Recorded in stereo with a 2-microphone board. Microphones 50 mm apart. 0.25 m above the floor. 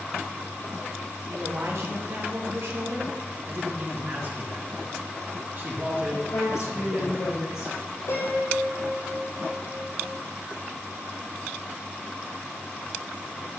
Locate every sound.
1.3 s a man speaking: 60° right (ahead or behind), 4.5 m
3.5 s a man speaking: 50° right (ahead or behind), 4 m
6.1 s a woman speaking: 70° left (ahead or behind), 6 m
8.1 s a piano: 70° left (ahead or behind), 6 m